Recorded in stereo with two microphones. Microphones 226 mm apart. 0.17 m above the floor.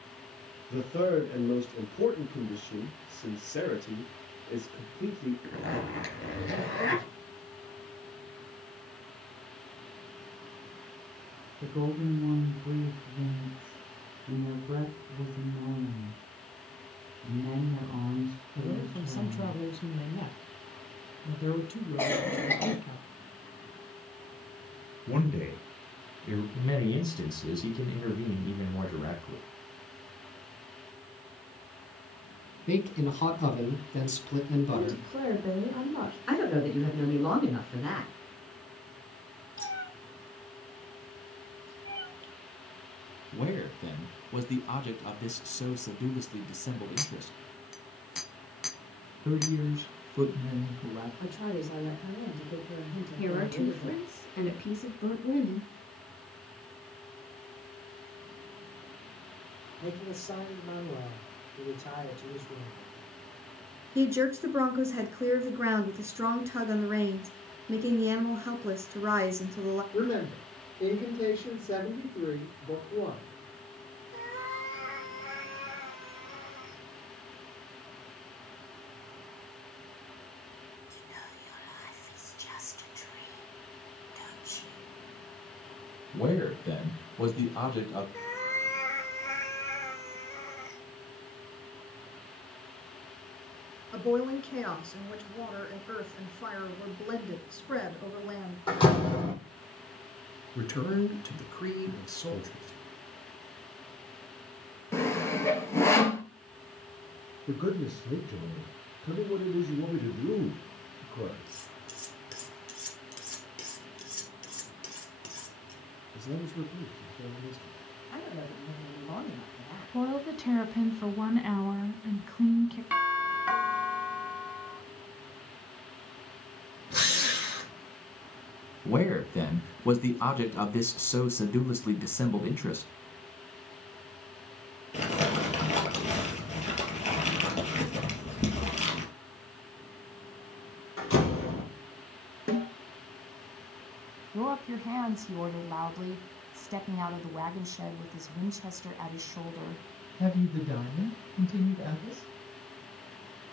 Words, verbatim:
The third and most important condition, sincerity, is completely The Golden One breathed wings, and their breath was annoying. And then their arms I learned from some travelers whom I met that there were two roads to the Great Cup. One day, in many instances, he can intervene even more directly. Bake in a hot oven, then split and butter. I declare, Billy, I'm not. I don't know that you have known me long enough for that. Where, then, was the object of this so sedulously dissembled interest? Courtiers, footmen, corral. Atrides I let her in to give her a hint of Here are two friends and a piece of burnt linen. Making a sign to Manuel, he retired to his room. He jerks the bronco's head clear of the ground with a strong tug on the reins, making the animal helpless to rise until the light. Remember, Incantation seventy-three, Book one. You know your life is just a dream, don't you? Where, then, was the object of... A boiling chaos in which water and earth and fire were blended, spread over land. Return to the creed of soldiers. For goodness sake, Joel, tell me what it is you want me to do, he cried. As long as we're brief and for an instant. I don't know that you have been long enough for that. Boil the terrapin for one hour and clean kick. Where, then, was the object of this so sedulously dissembled interest? Throw up your hands, he ordered loudly, stepping out of the wagon shed with his Winchester at his shoulder. Have you the diamond? Continued Athos.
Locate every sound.
0.7 s a man speaking: 50° left (ahead or behind), 3.5 m
5.4 s a zipper: 65° left (ahead or behind), 4 m
11.6 s a woman speaking: 20° right (ahead or behind), 1.6 m
18.6 s a man speaking: 30° left (ahead or behind), 1.6 m
22.0 s a cough: 10° left (ahead or behind), 1.0 m
25.1 s a man speaking: 40° left (ahead or behind), 2.5 m
26.5 s a man speaking: 20° left (ahead or behind), 1.7 m
32.7 s a man speaking: 35° left (ahead or behind), 1.9 m
34.7 s a woman speaking: 20° right (ahead or behind), 1.7 m
36.3 s a man speaking: centre (ahead or behind), 2.5 m
39.6 s a cat meowing: 60° right (ahead or behind), 0.9 m
43.3 s a man speaking: 30° left (ahead or behind), 1.2 m
47.0 s a clink: centre (ahead or behind), 0.6 m
49.2 s a man speaking: 15° right (ahead or behind), 1.3 m
51.2 s a woman speaking: 45° left (ahead or behind), 6 m
53.2 s a woman speaking: 45° left (ahead or behind), 2.0 m
59.8 s a man speaking: 30° left (ahead or behind), 5.5 m
64.0 s a woman speaking: 10° right (ahead or behind), 2.0 m
69.9 s a woman speaking: 25° left (ahead or behind), 4 m
74.1 s a cat meowing: 60° left (ahead or behind), 2 m
80.9 s whispering: 15° left (ahead or behind), 1.8 m
86.1 s a man speaking: 15° left (ahead or behind), 5 m
88.1 s a cat meowing: 10° left (ahead or behind), 1.8 m
93.9 s a woman speaking: 5° left (ahead or behind), 2 m
98.7 s a door slam: 20° left (ahead or behind), 5 m
100.5 s a man speaking: 15° left (ahead or behind), 2.5 m
104.9 s sawing: 10° left (ahead or behind), 1.3 m
107.5 s a man speaking: 15° left (ahead or behind), 2.5 m
111.5 s cutlery clinking: 70° left (ahead or behind), 2 m
116.1 s a man speaking: 15° left (ahead or behind), 1.8 m
118.1 s a man speaking: 15° left (ahead or behind), 5.5 m
119.9 s a woman speaking: centre (ahead or behind), 1.3 m
122.9 s a doorbell: 10° right (ahead or behind), 1.8 m
126.9 s a drill: 50° left (ahead or behind), 5 m
128.8 s a man speaking: 10° left (ahead or behind), 1.3 m
134.9 s crumpling: 30° left (ahead or behind), 3 m
141.0 s a door slam: 70° left (ahead or behind), 3.5 m
142.5 s a snare drum: 40° right (ahead or behind), 2 m
144.3 s a woman speaking: 15° right (ahead or behind), 1.1 m
150.2 s a woman speaking: 50° left (ahead or behind), 6.5 m